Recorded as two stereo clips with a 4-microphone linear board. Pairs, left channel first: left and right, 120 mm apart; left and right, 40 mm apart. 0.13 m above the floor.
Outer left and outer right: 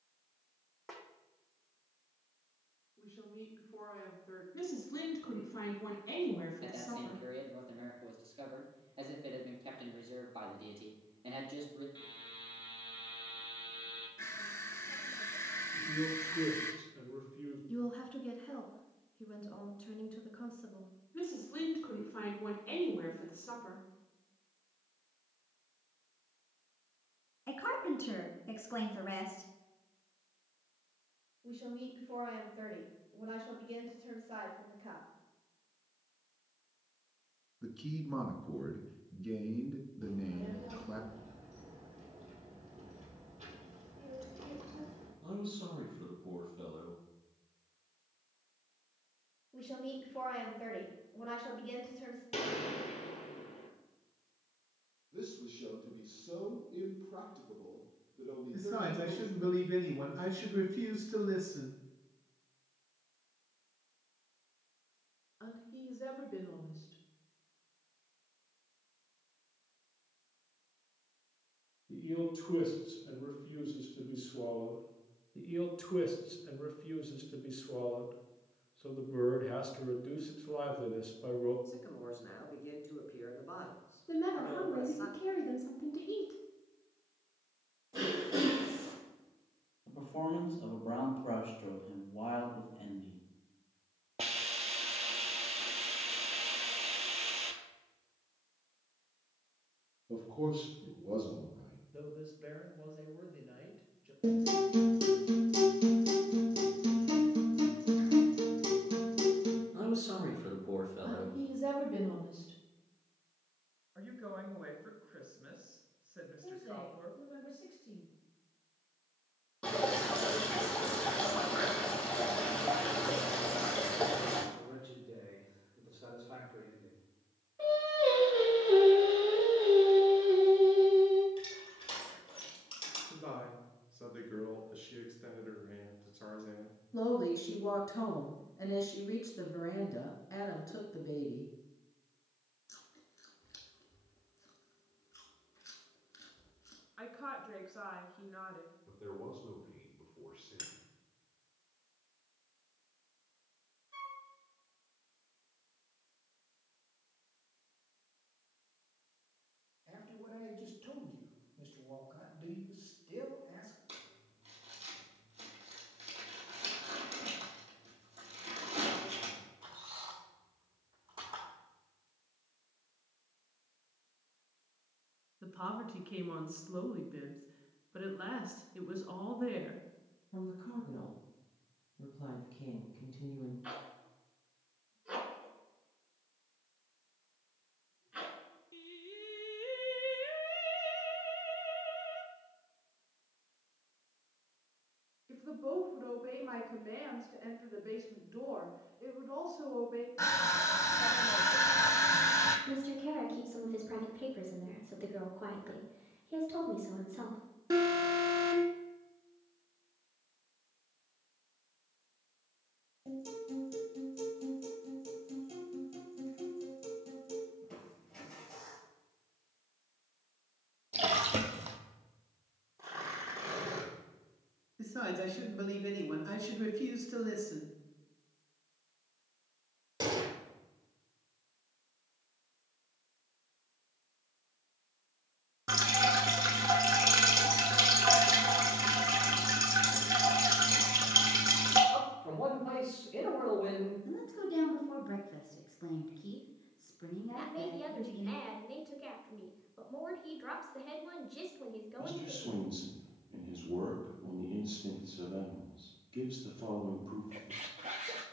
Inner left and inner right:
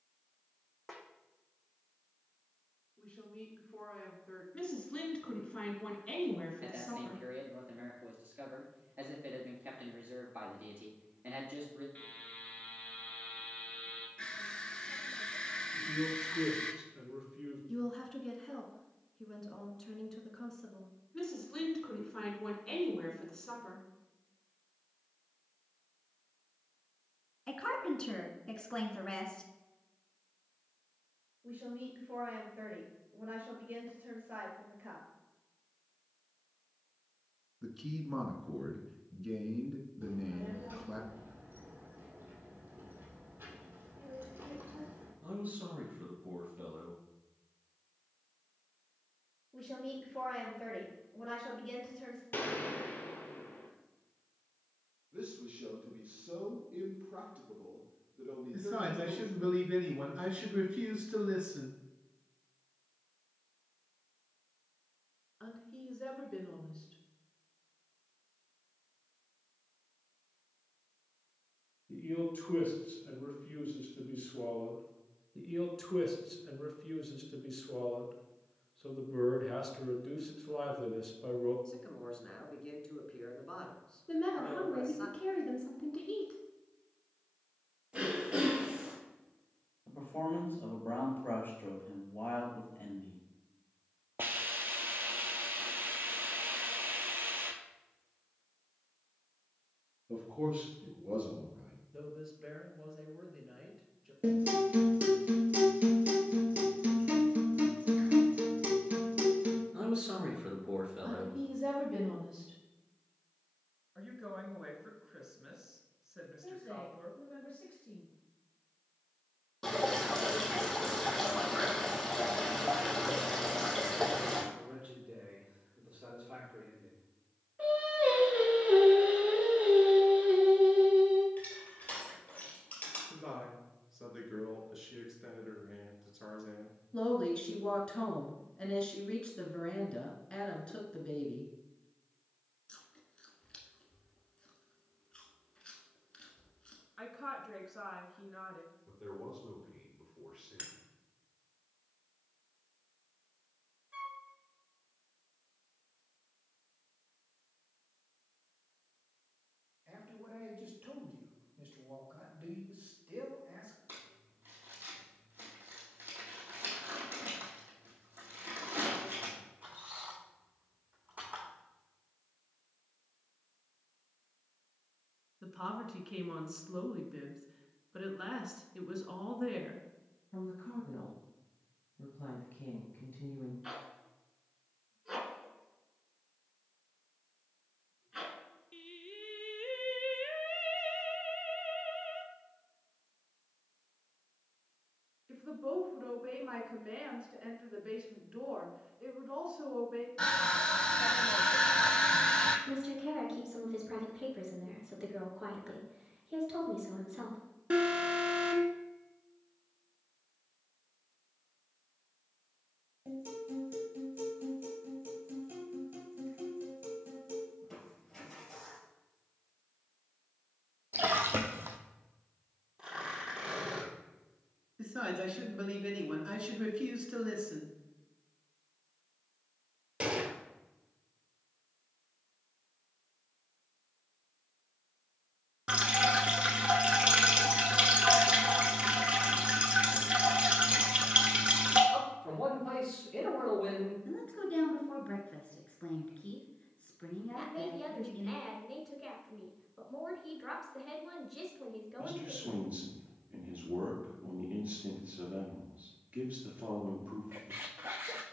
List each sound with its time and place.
0.9 s a snare drum: centre (ahead or behind), 1.5 m
3.0 s a woman speaking: 25° left (ahead or behind), 1.7 m
4.5 s a woman speaking: 30° left (ahead or behind), 1.6 m
6.6 s a man speaking: 50° right (ahead or behind), 2.5 m
11.9 s a buzzer: 40° left (ahead or behind), 1.1 m
14.2 s crushing: 25° left (ahead or behind), 0.5 m
15.7 s a man speaking: 20° right (ahead or behind), 2.5 m
17.7 s a woman speaking: 10° left (ahead or behind), 1.3 m
21.1 s a woman speaking: 15° left (ahead or behind), 1.4 m
27.5 s a woman speaking: 20° left (ahead or behind), 1.1 m
31.4 s a woman speaking: 55° right (ahead or behind), 2 m
37.6 s a man speaking: centre (ahead or behind), 1.1 m
40.0 s a child speaking: 70° right (ahead or behind), 2 m
45.2 s a man speaking: 45° right (ahead or behind), 2.0 m
49.5 s a woman speaking: centre (ahead or behind), 2.5 m
52.3 s a gunshot: 65° left (ahead or behind), 1.1 m
55.1 s a man speaking: 40° right (ahead or behind), 2 m
58.5 s a man speaking: 25° right (ahead or behind), 1.7 m
65.4 s a woman speaking: 25° left (ahead or behind), 1.1 m
71.9 s a man speaking: 45° left (ahead or behind), 2.5 m
75.3 s a man speaking: 5° left (ahead or behind), 1.2 m
81.7 s a man speaking: 20° left (ahead or behind), 1.1 m
84.1 s a woman speaking: 30° left (ahead or behind), 1.1 m
87.9 s throat clearing: 30° right (ahead or behind), 3 m
89.9 s a man speaking: 60° left (ahead or behind), 2 m
94.2 s a hiss: 65° right (ahead or behind), 0.7 m
100.1 s a man speaking: 40° right (ahead or behind), 1.9 m
101.9 s a man speaking: 10° right (ahead or behind), 2.0 m
104.2 s a guitar: 45° right (ahead or behind), 1.6 m
109.7 s a man speaking: 25° right (ahead or behind), 2 m
111.0 s a woman speaking: 10° right (ahead or behind), 2.5 m
114.0 s a woman speaking: 10° right (ahead or behind), 1.3 m
116.4 s a woman speaking: 45° left (ahead or behind), 2.5 m
119.6 s dripping: 10° left (ahead or behind), 1.5 m
124.5 s a man speaking: 35° right (ahead or behind), 3.5 m
127.6 s singing: 35° right (ahead or behind), 2 m
131.4 s crushing: 45° left (ahead or behind), 2.5 m
133.1 s a man speaking: 10° right (ahead or behind), 1.7 m
136.9 s a woman speaking: 25° left (ahead or behind), 1.4 m
142.7 s chewing: 30° left (ahead or behind), 1.3 m
147.0 s a woman speaking: 5° right (ahead or behind), 1.1 m
148.9 s a man speaking: 10° right (ahead or behind), 3 m
150.6 s cutlery clinking: 40° right (ahead or behind), 1.0 m
153.9 s a flute: 35° right (ahead or behind), 1.1 m
159.9 s a man speaking: 50° right (ahead or behind), 3 m
163.9 s crumpling: 60° right (ahead or behind), 2 m
169.6 s a squeak: 45° right (ahead or behind), 3 m
175.4 s a woman speaking: 15° right (ahead or behind), 1.1 m
180.3 s a woman speaking: 50° left (ahead or behind), 1.8 m
183.6 s a zipper: 10° right (ahead or behind), 1.6 m
188.7 s singing: 30° left (ahead or behind), 0.6 m
195.3 s a woman speaking: 30° right (ahead or behind), 1.5 m
200.2 s crushing: 25° left (ahead or behind), 0.8 m
202.7 s a woman speaking: 20° right (ahead or behind), 2.5 m
207.7 s an alarm: 35° right (ahead or behind), 0.9 m
213.1 s a guitar: 55° right (ahead or behind), 2.5 m
217.6 s crushing: 5° left (ahead or behind), 3 m
220.9 s a splash: 65° right (ahead or behind), 0.8 m
222.8 s tearing paper: 25° right (ahead or behind), 3 m
224.8 s a man speaking: 30° right (ahead or behind), 1.3 m
230.0 s a gunshot: 35° right (ahead or behind), 0.8 m
235.7 s dripping: 30° right (ahead or behind), 1.0 m
241.9 s a man speaking: 10° left (ahead or behind), 3 m
244.1 s a woman speaking: 35° left (ahead or behind), 1.8 m
247.3 s a woman speaking: centre (ahead or behind), 1.1 m
252.0 s a man speaking: 45° right (ahead or behind), 2.5 m
257.3 s a squeak: 75° right (ahead or behind), 1.0 m